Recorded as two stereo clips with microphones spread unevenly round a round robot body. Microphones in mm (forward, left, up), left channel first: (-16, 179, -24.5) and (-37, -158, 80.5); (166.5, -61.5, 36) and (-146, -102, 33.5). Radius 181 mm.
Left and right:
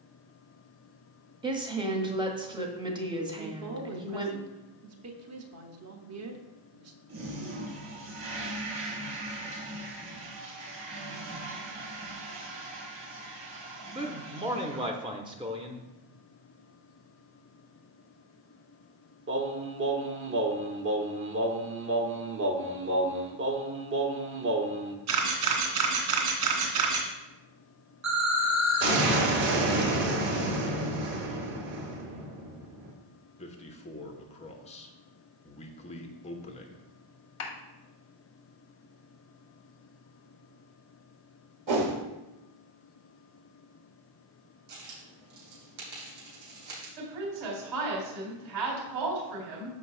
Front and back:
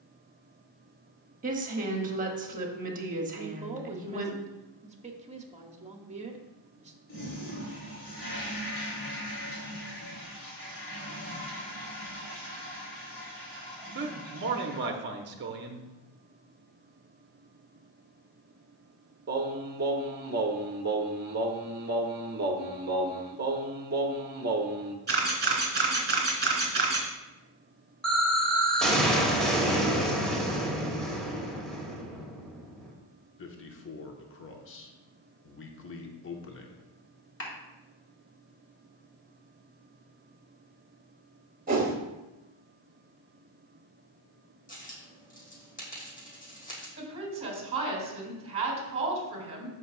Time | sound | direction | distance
1.4 | a woman speaking | 170° left | 1.3 m
3.4 | a woman speaking | 125° right | 1.3 m
7.1 | a toilet flushing | 40° right | 4.5 m
13.9 | a man speaking | 175° left | 0.8 m
19.3 | singing | 150° right | 1.0 m
25.1 | a camera shutter | 115° right | 3 m
28.0 | an explosion | 80° right | 2 m
33.4 | a man speaking | 45° left | 0.9 m
37.4 | a clap | 65° left | 1.8 m
41.7 | a whoosh | 110° right | 2 m
44.7 | a dropped coin | 60° right | 3.5 m
47.0 | a woman speaking | 100° right | 4 m